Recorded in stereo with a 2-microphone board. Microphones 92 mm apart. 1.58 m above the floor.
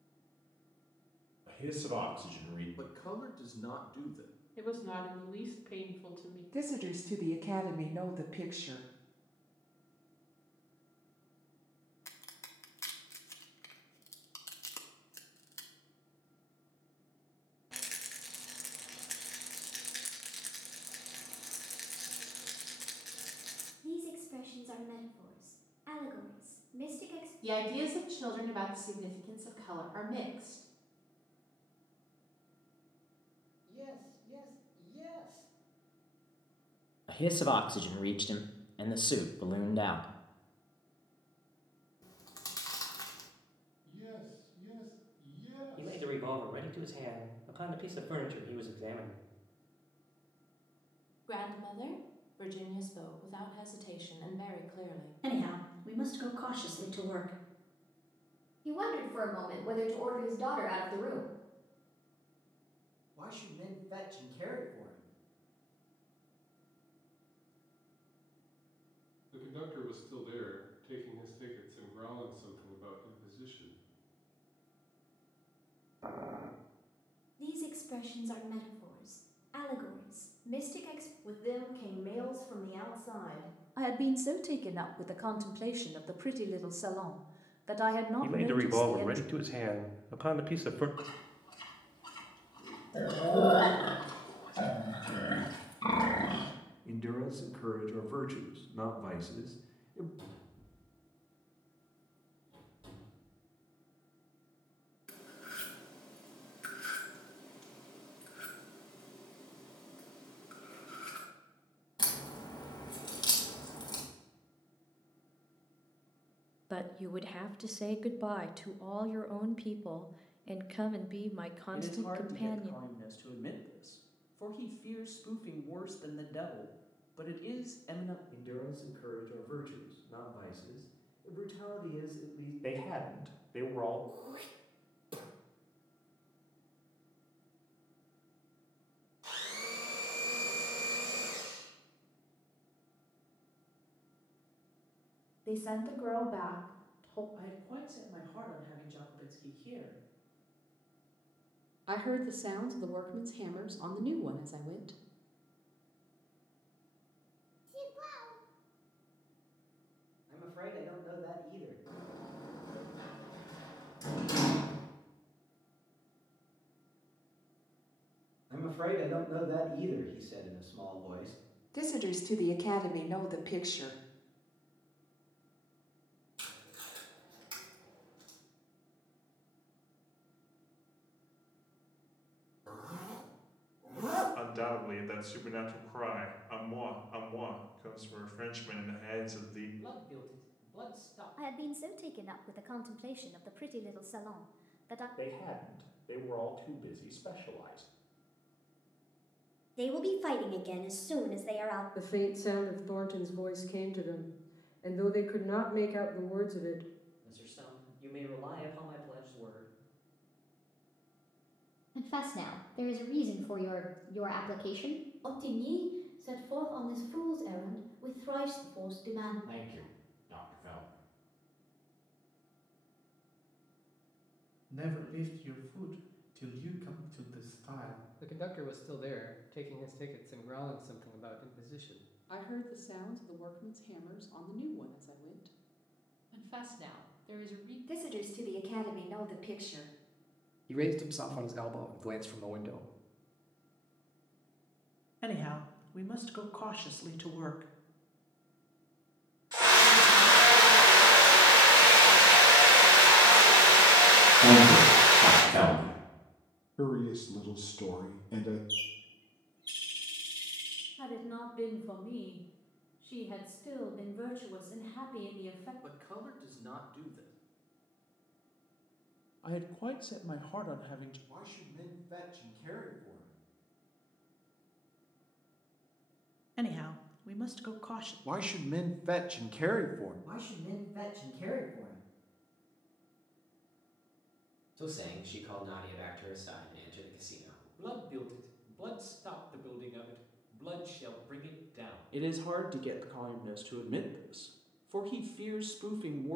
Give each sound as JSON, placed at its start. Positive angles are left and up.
{"t": 1.5, "sound": "a man speaking", "side_deg": -85, "distance_m": 1.7}
{"t": 2.8, "sound": "a man speaking", "side_deg": 45, "distance_m": 0.8}
{"t": 4.6, "sound": "a woman speaking", "side_deg": 15, "distance_m": 1.7}
{"t": 6.5, "sound": "a woman speaking", "side_deg": -30, "distance_m": 0.6}
{"t": 12.1, "sound": "a crack", "side_deg": 30, "distance_m": 0.7}
{"t": 17.7, "sound": "a rattle", "side_deg": 0, "distance_m": 0.6}
{"t": 23.8, "sound": "a woman speaking", "side_deg": -25, "distance_m": 1.1}
{"t": 27.4, "sound": "a woman speaking", "side_deg": -65, "distance_m": 3.5}
{"t": 33.7, "sound": "a man speaking", "side_deg": -60, "distance_m": 3.0}
{"t": 37.1, "sound": "a man speaking", "side_deg": 60, "distance_m": 0.6}
{"t": 42.0, "sound": "chewing", "side_deg": 40, "distance_m": 0.6}
{"t": 43.9, "sound": "a man speaking", "side_deg": -85, "distance_m": 3.0}
{"t": 45.8, "sound": "a man speaking", "side_deg": -65, "distance_m": 1.4}
{"t": 51.3, "sound": "a woman speaking", "side_deg": 50, "distance_m": 1.2}
{"t": 55.2, "sound": "a woman speaking", "side_deg": -65, "distance_m": 3.5}
{"t": 58.6, "sound": "a woman speaking", "side_deg": -5, "distance_m": 1.5}
{"t": 63.2, "sound": "a man speaking", "side_deg": -60, "distance_m": 3.0}
{"t": 69.3, "sound": "a man speaking", "side_deg": -80, "distance_m": 3.0}
{"t": 76.0, "sound": "boiling", "side_deg": -40, "distance_m": 0.7}
{"t": 77.4, "sound": "a woman speaking", "side_deg": 35, "distance_m": 1.6}
{"t": 81.2, "sound": "a woman speaking", "side_deg": 25, "distance_m": 1.5}
{"t": 83.8, "sound": "a woman speaking", "side_deg": -30, "distance_m": 0.7}
{"t": 88.2, "sound": "a man speaking", "side_deg": -15, "distance_m": 0.7}
{"t": 91.0, "sound": "chewing", "side_deg": 55, "distance_m": 1.2}
{"t": 96.8, "sound": "a man speaking", "side_deg": -5, "distance_m": 1.5}
{"t": 100.2, "sound": "a cupboard door", "side_deg": -80, "distance_m": 3.5}
{"t": 105.1, "sound": "cutlery clinking", "side_deg": 10, "distance_m": 1.6}
{"t": 112.0, "sound": "a crack", "side_deg": 50, "distance_m": 1.3}
{"t": 116.7, "sound": "a woman speaking", "side_deg": -5, "distance_m": 0.5}
{"t": 121.7, "sound": "a woman speaking", "side_deg": 35, "distance_m": 0.9}
{"t": 128.3, "sound": "a man speaking", "side_deg": 60, "distance_m": 1.8}
{"t": 132.6, "sound": "a man speaking", "side_deg": 5, "distance_m": 1.1}
{"t": 134.1, "sound": "throat clearing", "side_deg": -75, "distance_m": 0.9}
{"t": 139.2, "sound": "a blender", "side_deg": -45, "distance_m": 2.5}
{"t": 145.5, "sound": "a woman speaking", "side_deg": 20, "distance_m": 1.8}
{"t": 147.3, "sound": "a woman speaking", "side_deg": -85, "distance_m": 2.5}
{"t": 151.9, "sound": "a woman speaking", "side_deg": -75, "distance_m": 0.8}
{"t": 157.7, "sound": "a child speaking", "side_deg": -5, "distance_m": 0.9}
{"t": 160.3, "sound": "a man speaking", "side_deg": -65, "distance_m": 2.5}
{"t": 161.9, "sound": "a sliding door", "side_deg": 50, "distance_m": 1.9}
{"t": 168.5, "sound": "a man speaking", "side_deg": -90, "distance_m": 2.5}
{"t": 171.7, "sound": "a woman speaking", "side_deg": 45, "distance_m": 0.8}
{"t": 176.4, "sound": "tape being pulled", "side_deg": -65, "distance_m": 1.9}
{"t": 182.7, "sound": "a zipper", "side_deg": -10, "distance_m": 1.1}
{"t": 184.3, "sound": "a man speaking", "side_deg": 0, "distance_m": 1.6}
{"t": 189.8, "sound": "a man speaking", "side_deg": -5, "distance_m": 2.0}
{"t": 191.4, "sound": "a woman speaking", "side_deg": -20, "distance_m": 0.7}
{"t": 195.2, "sound": "a man speaking", "side_deg": 65, "distance_m": 1.4}
{"t": 199.8, "sound": "a woman speaking", "side_deg": 0, "distance_m": 1.1}
{"t": 201.9, "sound": "a woman speaking", "side_deg": 40, "distance_m": 0.9}
{"t": 207.2, "sound": "a man speaking", "side_deg": -35, "distance_m": 2.0}
{"t": 211.9, "sound": "a woman speaking", "side_deg": 60, "distance_m": 0.7}
{"t": 215.2, "sound": "a woman speaking", "side_deg": -60, "distance_m": 2.5}
{"t": 219.4, "sound": "a man speaking", "side_deg": -75, "distance_m": 2.5}
{"t": 224.7, "sound": "a man speaking", "side_deg": -35, "distance_m": 2.5}
{"t": 228.2, "sound": "a man speaking", "side_deg": 30, "distance_m": 0.6}
{"t": 232.3, "sound": "a woman speaking", "side_deg": 80, "distance_m": 0.9}
{"t": 236.3, "sound": "a woman speaking", "side_deg": -65, "distance_m": 1.2}
{"t": 237.9, "sound": "a woman speaking", "side_deg": -15, "distance_m": 1.3}
{"t": 240.7, "sound": "a man speaking", "side_deg": -5, "distance_m": 0.9}
{"t": 245.2, "sound": "a woman speaking", "side_deg": 20, "distance_m": 0.9}
{"t": 249.5, "sound": "a scream", "side_deg": -50, "distance_m": 1.4}
{"t": 254.4, "sound": "a man speaking", "side_deg": -70, "distance_m": 1.4}
{"t": 256.8, "sound": "a man speaking", "side_deg": 55, "distance_m": 0.6}
{"t": 258.7, "sound": "a bird", "side_deg": -50, "distance_m": 0.9}
{"t": 261.0, "sound": "a woman speaking", "side_deg": 20, "distance_m": 1.5}
{"t": 265.8, "sound": "a man speaking", "side_deg": -20, "distance_m": 1.4}
{"t": 269.4, "sound": "a woman speaking", "side_deg": 65, "distance_m": 0.6}
{"t": 271.3, "sound": "a man speaking", "side_deg": -60, "distance_m": 2.0}
{"t": 276.6, "sound": "a woman speaking", "side_deg": -5, "distance_m": 0.7}
{"t": 278.2, "sound": "a man speaking", "side_deg": -10, "distance_m": 0.6}
{"t": 280.2, "sound": "a man speaking", "side_deg": -25, "distance_m": 3.0}
{"t": 284.8, "sound": "a man speaking", "side_deg": -65, "distance_m": 2.5}
{"t": 287.8, "sound": "a man speaking", "side_deg": -30, "distance_m": 2.0}
{"t": 292.1, "sound": "a woman speaking", "side_deg": -80, "distance_m": 0.9}